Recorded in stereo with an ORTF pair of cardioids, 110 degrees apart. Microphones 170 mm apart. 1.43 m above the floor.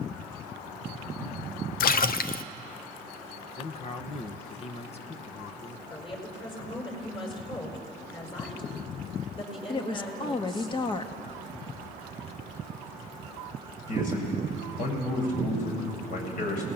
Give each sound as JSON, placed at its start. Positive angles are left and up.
{"t": 1.8, "sound": "a splash", "azimuth_deg": 65, "distance_m": 0.5}
{"t": 3.6, "sound": "a man speaking", "azimuth_deg": 35, "distance_m": 1.7}
{"t": 5.9, "sound": "a woman speaking", "azimuth_deg": 30, "distance_m": 7.0}
{"t": 9.7, "sound": "a woman speaking", "azimuth_deg": 30, "distance_m": 1.8}
{"t": 13.9, "sound": "a man speaking", "azimuth_deg": 55, "distance_m": 7.0}